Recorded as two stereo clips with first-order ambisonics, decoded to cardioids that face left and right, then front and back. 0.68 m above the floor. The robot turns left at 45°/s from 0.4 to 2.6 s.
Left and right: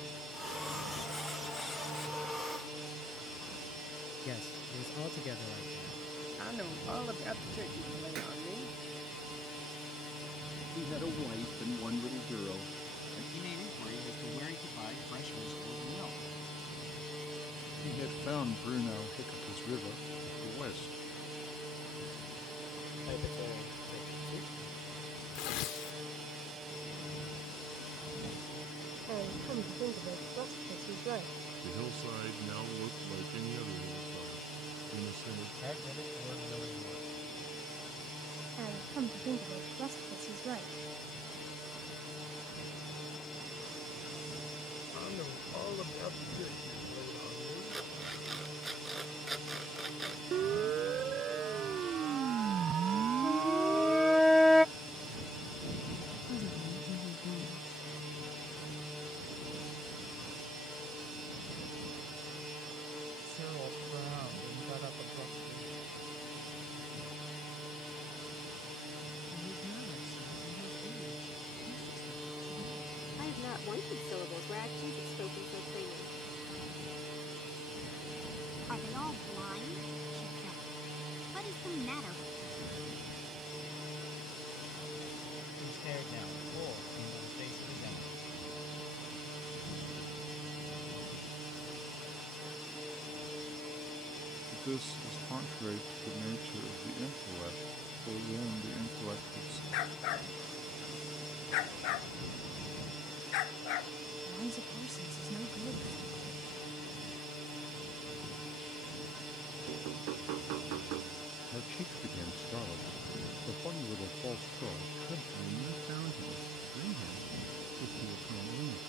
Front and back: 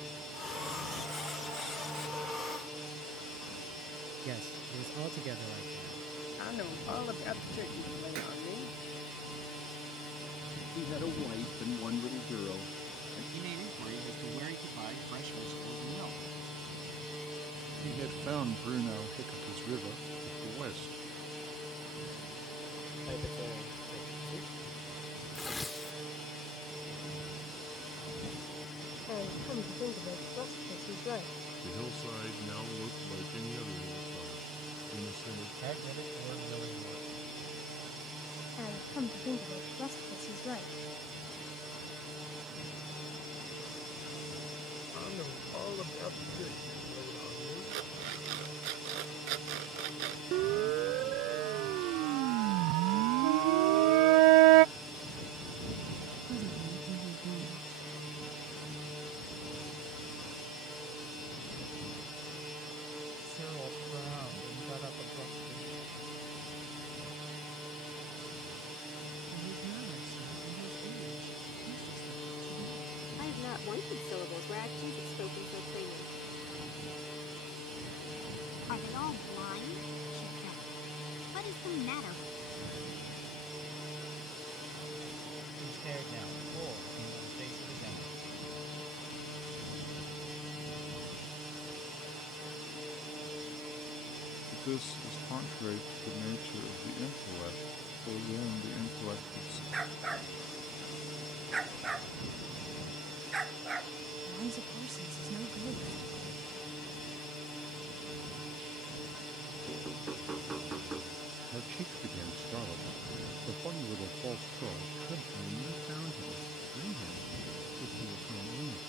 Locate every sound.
4.2 s a man speaking: 145° left
6.4 s a man speaking: straight ahead
8.2 s a pop: 145° right
10.8 s a man speaking: 20° left
13.3 s a man speaking: 150° left
17.8 s a man speaking: 140° left
23.1 s tearing paper: 80° left
29.1 s a woman speaking: 60° right
31.6 s a man speaking: 90° right
35.6 s a man speaking: 175° left
38.6 s a woman speaking: 60° right
44.9 s a man speaking: 55° left
47.7 s an alarm clock: 175° right
50.3 s a siren: 150° right; by 54.2 s 160° right
53.2 s a flute: 175° left
56.3 s a woman speaking: 135° left
63.2 s a woman speaking: 110° right
69.3 s a woman speaking: 170° left
73.2 s a woman speaking: 40° left
78.7 s a woman speaking: straight ahead
85.6 s a man speaking: 110° left
94.5 s a man speaking: 10° right
99.7 s a dog barking: 105° left
104.2 s a woman speaking: 165° right
109.7 s knocking: 105° right
111.5 s a man speaking: 140° left
115.3 s a man speaking: 95° right